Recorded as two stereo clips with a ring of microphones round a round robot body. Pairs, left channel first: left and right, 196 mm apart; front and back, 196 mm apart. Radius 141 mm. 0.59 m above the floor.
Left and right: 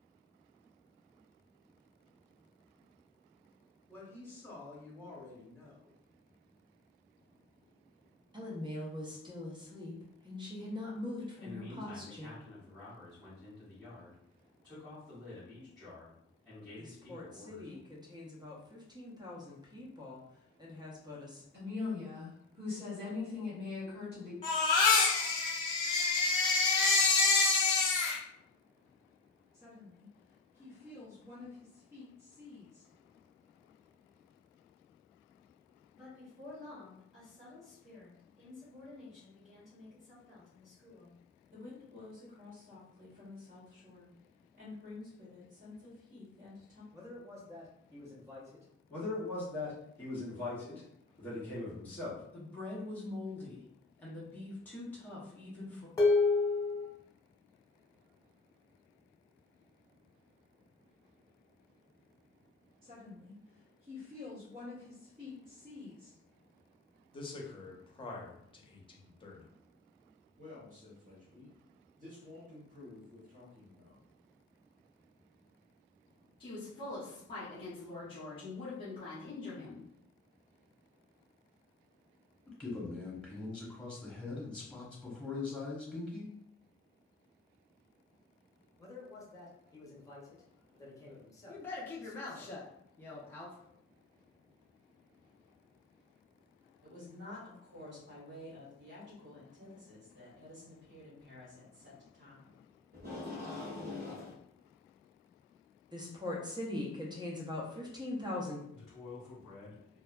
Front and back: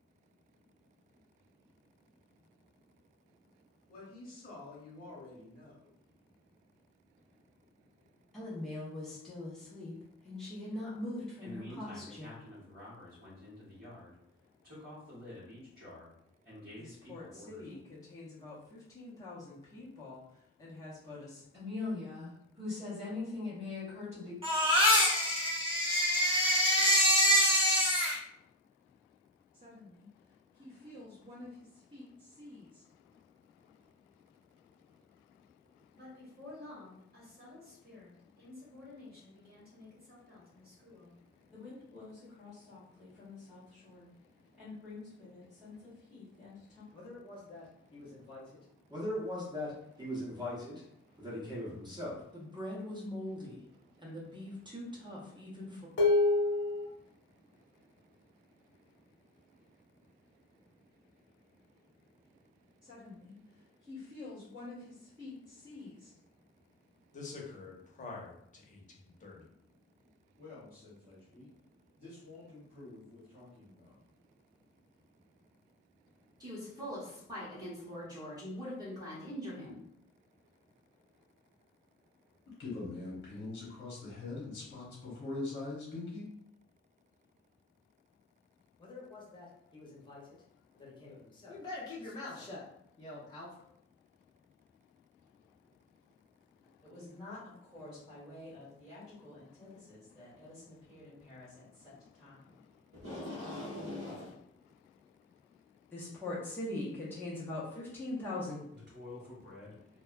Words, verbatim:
What he saw, you already know. Helen Mayle was still asleep, and she had not moved from her posture. In the meantime, the captain of the robbers went into the yard, took off the lid of each jar, and gave This port city contains about fifteen thousand people and has but a... Amelia, who says anything it may occur to the... Suddenly, he feels one of his feet seized. But before long, a subtle spirit of insubordination began to make itself felt in the school. The wind blows across softly from the south shore, and brings with it a sense of heath and temple. Whether it was that he was invited, whether it was that he was invited, that he came of himself. The bread was moldy, and the beef too tough even for... Suddenly, he feels one of his feet seized. This occurred prior to eighteen thirty. Well, said Fletchby, this won't improve with talking about. She was full of spite against Lord George and would have been glad to injure him. Would give a man pains across the head and spots before his eyes, Binky? Whether it was that he was invited, that he came of himself. You better keep your mouth shut, yelled Alf. It was not, of course, by way of theatrical antithesis that Edison appeared in Paris at such a time. This port city contains about fifteen thousand. The toil for bread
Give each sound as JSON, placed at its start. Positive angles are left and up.
{"t": 3.9, "sound": "a woman speaking", "azimuth_deg": 15, "distance_m": 1.0}
{"t": 8.3, "sound": "a woman speaking", "azimuth_deg": -85, "distance_m": 0.6}
{"t": 11.4, "sound": "a man speaking", "azimuth_deg": -155, "distance_m": 1.0}
{"t": 16.8, "sound": "a woman speaking", "azimuth_deg": -50, "distance_m": 0.7}
{"t": 21.5, "sound": "a woman speaking", "azimuth_deg": -120, "distance_m": 1.3}
{"t": 24.4, "sound": "a baby crying", "azimuth_deg": 140, "distance_m": 0.7}
{"t": 29.5, "sound": "a woman speaking", "azimuth_deg": -155, "distance_m": 0.7}
{"t": 35.9, "sound": "a woman speaking", "azimuth_deg": 180, "distance_m": 1.1}
{"t": 41.5, "sound": "a woman speaking", "azimuth_deg": -90, "distance_m": 1.4}
{"t": 46.9, "sound": "a man speaking", "azimuth_deg": -30, "distance_m": 0.6}
{"t": 48.9, "sound": "a man speaking", "azimuth_deg": 155, "distance_m": 0.9}
{"t": 52.3, "sound": "a woman speaking", "azimuth_deg": 160, "distance_m": 0.7}
{"t": 56.0, "sound": "dishes clattering", "azimuth_deg": 15, "distance_m": 1.0}
{"t": 62.8, "sound": "a woman speaking", "azimuth_deg": -130, "distance_m": 1.3}
{"t": 67.1, "sound": "a man speaking", "azimuth_deg": 35, "distance_m": 0.8}
{"t": 70.4, "sound": "a man speaking", "azimuth_deg": -60, "distance_m": 1.2}
{"t": 76.4, "sound": "a woman speaking", "azimuth_deg": 125, "distance_m": 0.9}
{"t": 82.5, "sound": "a man speaking", "azimuth_deg": 5, "distance_m": 1.2}
{"t": 88.8, "sound": "a man speaking", "azimuth_deg": 35, "distance_m": 0.8}
{"t": 91.5, "sound": "a man speaking", "azimuth_deg": 25, "distance_m": 0.5}
{"t": 96.8, "sound": "a woman speaking", "azimuth_deg": -95, "distance_m": 1.4}
{"t": 102.9, "sound": "tape being pulled", "azimuth_deg": -150, "distance_m": 0.9}
{"t": 105.9, "sound": "a woman speaking", "azimuth_deg": -65, "distance_m": 0.6}
{"t": 108.7, "sound": "a man speaking", "azimuth_deg": 160, "distance_m": 1.0}